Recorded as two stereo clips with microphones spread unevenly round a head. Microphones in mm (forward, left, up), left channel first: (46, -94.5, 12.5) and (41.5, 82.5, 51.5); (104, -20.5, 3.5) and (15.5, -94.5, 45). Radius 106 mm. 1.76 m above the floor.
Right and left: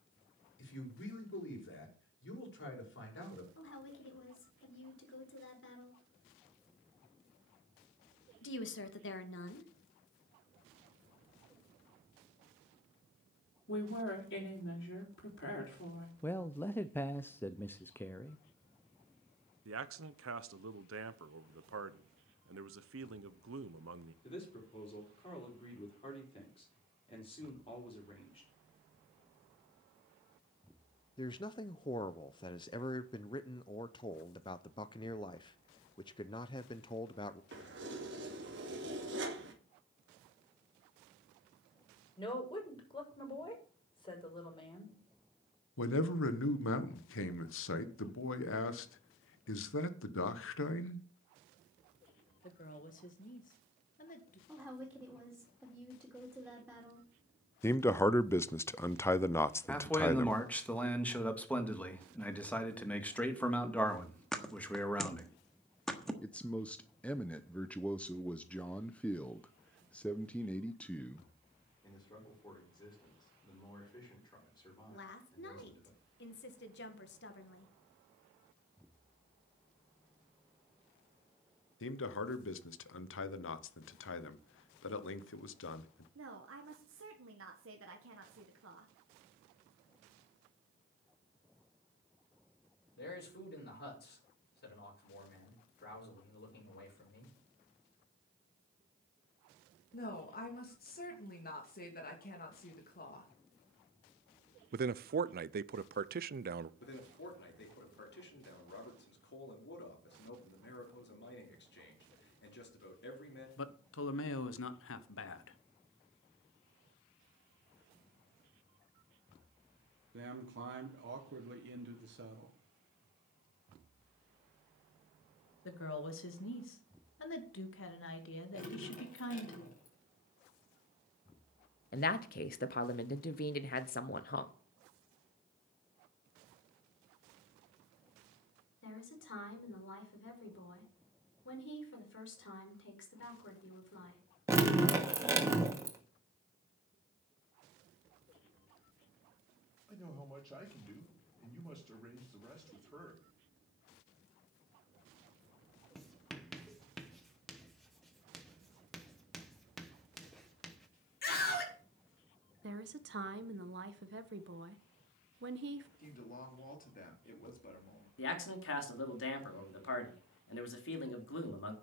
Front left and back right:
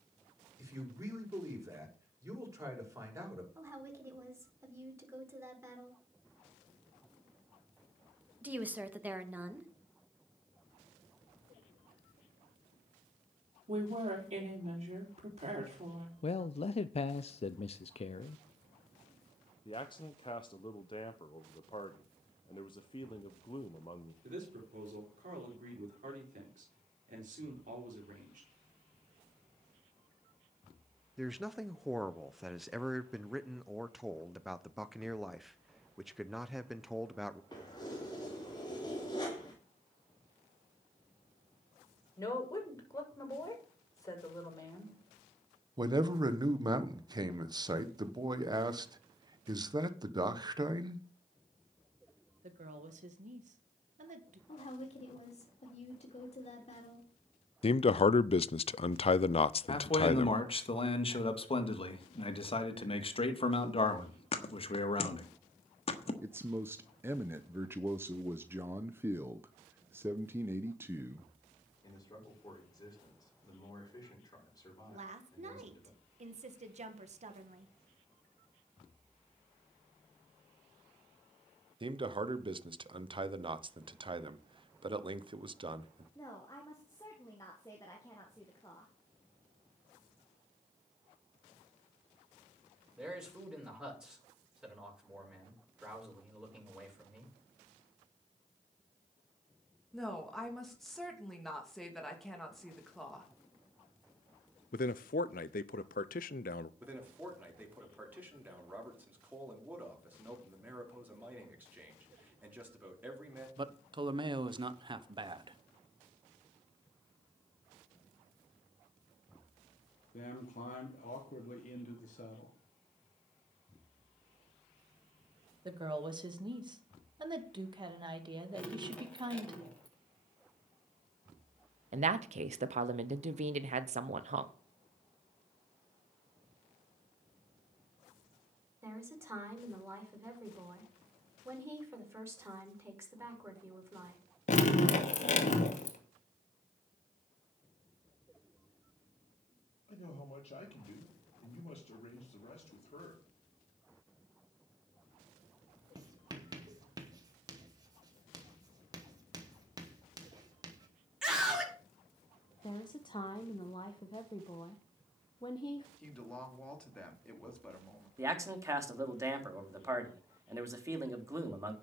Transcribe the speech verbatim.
If you really believe that, you will try to find out about oh, how wicked it was of you to go to that battle. Do you assert that there are none? We were, in a measure, prepared for it. Well, let it pass, said Missus Carey. The accident cast a little damper over the party, and there was a feeling of gloom among me. To this proposal, Carl agreed with hearty thanks, and soon all was arranged. There's nothing horrible that has ever been written or told about the buccaneer life, which could not have been told about... No, it wouldn't, Gluck, my boy, said the little man. Whenever a new mountain came in sight, the boy asked, "Is that the Dachstein?" The girl was his niece. And the... Oh, how wicked it was of you to go to that battle. Seemed a harder business to untie the knots than Halfway to tie them. Halfway in the march, the land showed up splendidly, and I decided to make straight for Mount Darwin, which way around it. Its most eminent virtuoso was John Field, seventeen eighty-two. In the struggle for existence, the more efficient tribe survived. Last night, insisted Jumper stubbornly. Seemed a harder business to untie the knots than to tie them, but at length it was done. No, I must certainly not say that I cannot see the cloth. There is food in the huts, said an Oxmoor man, drowsily looking away from me. No, I must certainly not say that I cannot see the cloth. Within a fortnight, they put a partition down. Within a fortnight, they put a partition down Robertson's coal and wood office and opened the Mariposa Mining Exchange, and just about every man. But Ptolomeo is not half bad. Sam climbed awkwardly into the saddle. The girl was his niece, and the Duke had an idea that he should be kind to her. In that case, the Parliament intervened and had someone hung. There is a time in the life of every boy when he, for the first time, takes the backward view of life. I know how much I can do, and you must arrange the rest with her. There is a time in the life of every boy when he heaved a long wall to them. It was but a moment. The accident cast a little damper over the party, and there was a feeling of gloom among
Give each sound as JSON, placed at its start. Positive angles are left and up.
{"t": 0.6, "sound": "a man speaking", "azimuth_deg": -80, "distance_m": 5.5}
{"t": 3.5, "sound": "a woman speaking", "azimuth_deg": -75, "distance_m": 4.5}
{"t": 8.4, "sound": "a woman speaking", "azimuth_deg": -70, "distance_m": 1.9}
{"t": 13.7, "sound": "a woman speaking", "azimuth_deg": -125, "distance_m": 4.0}
{"t": 16.2, "sound": "a man speaking", "azimuth_deg": -5, "distance_m": 0.6}
{"t": 19.6, "sound": "a man speaking", "azimuth_deg": 110, "distance_m": 0.9}
{"t": 24.2, "sound": "a man speaking", "azimuth_deg": -155, "distance_m": 4.5}
{"t": 31.2, "sound": "a man speaking", "azimuth_deg": -155, "distance_m": 0.5}
{"t": 37.5, "sound": "keys jangling", "azimuth_deg": 120, "distance_m": 2.5}
{"t": 42.2, "sound": "a woman speaking", "azimuth_deg": -25, "distance_m": 6.0}
{"t": 45.8, "sound": "a man speaking", "azimuth_deg": -90, "distance_m": 1.5}
{"t": 52.4, "sound": "a woman speaking", "azimuth_deg": -145, "distance_m": 2.0}
{"t": 54.5, "sound": "a woman speaking", "azimuth_deg": 5, "distance_m": 4.0}
{"t": 57.6, "sound": "a man speaking", "azimuth_deg": -5, "distance_m": 0.5}
{"t": 59.7, "sound": "a man speaking", "azimuth_deg": -5, "distance_m": 2.0}
{"t": 64.3, "sound": "a thud", "azimuth_deg": 20, "distance_m": 1.3}
{"t": 66.2, "sound": "a man speaking", "azimuth_deg": 175, "distance_m": 0.7}
{"t": 71.8, "sound": "a man speaking", "azimuth_deg": -15, "distance_m": 5.5}
{"t": 74.9, "sound": "a woman speaking", "azimuth_deg": -125, "distance_m": 1.9}
{"t": 81.8, "sound": "a man speaking", "azimuth_deg": -95, "distance_m": 1.2}
{"t": 86.2, "sound": "a woman speaking", "azimuth_deg": 120, "distance_m": 1.5}
{"t": 93.0, "sound": "a man speaking", "azimuth_deg": -60, "distance_m": 6.0}
{"t": 99.9, "sound": "a woman speaking", "azimuth_deg": -50, "distance_m": 2.5}
{"t": 104.7, "sound": "a man speaking", "azimuth_deg": 70, "distance_m": 0.6}
{"t": 106.8, "sound": "a man speaking", "azimuth_deg": -65, "distance_m": 4.5}
{"t": 113.6, "sound": "a man speaking", "azimuth_deg": -95, "distance_m": 1.2}
{"t": 120.1, "sound": "a man speaking", "azimuth_deg": 75, "distance_m": 1.6}
{"t": 125.7, "sound": "a woman speaking", "azimuth_deg": -95, "distance_m": 2.5}
{"t": 128.5, "sound": "dripping", "azimuth_deg": -45, "distance_m": 5.0}
{"t": 131.9, "sound": "a woman speaking", "azimuth_deg": -140, "distance_m": 0.9}
{"t": 138.8, "sound": "a woman speaking", "azimuth_deg": -75, "distance_m": 5.5}
{"t": 144.5, "sound": "dripping", "azimuth_deg": 20, "distance_m": 2.5}
{"t": 149.9, "sound": "a man speaking", "azimuth_deg": 5, "distance_m": 3.5}
{"t": 155.9, "sound": "writing", "azimuth_deg": 175, "distance_m": 0.9}
{"t": 161.2, "sound": "a scream", "azimuth_deg": -55, "distance_m": 5.0}
{"t": 162.6, "sound": "a woman speaking", "azimuth_deg": 115, "distance_m": 1.1}
{"t": 166.0, "sound": "a woman speaking", "azimuth_deg": -45, "distance_m": 3.5}
{"t": 168.2, "sound": "a man speaking", "azimuth_deg": -80, "distance_m": 3.0}